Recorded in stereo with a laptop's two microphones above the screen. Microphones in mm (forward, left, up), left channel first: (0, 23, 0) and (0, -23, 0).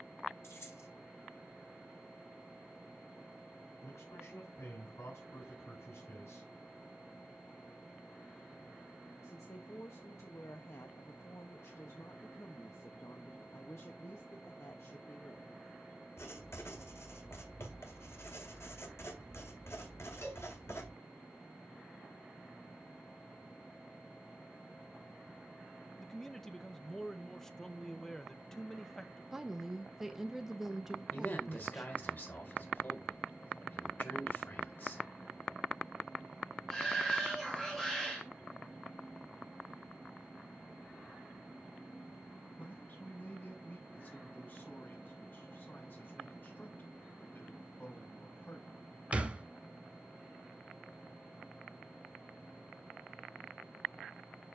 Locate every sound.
0.4 s keys jangling: 70° left (ahead or behind), 5.5 m
3.8 s a man speaking: 85° left, 3 m
9.2 s a woman speaking: 80° left, 0.8 m
16.2 s writing: 75° left (ahead or behind), 2.5 m
20.2 s a cowbell: 80° left, 3.5 m
26.0 s a man speaking: 10° left (ahead or behind), 0.6 m
29.3 s a woman speaking: 5° right (ahead or behind), 0.8 m
31.1 s a man speaking: 40° left (ahead or behind), 4 m
36.7 s a shout: centre (ahead or behind), 1.3 m
42.6 s a man speaking: 40° left (ahead or behind), 5 m
49.1 s a thud: 25° right (ahead or behind), 1.0 m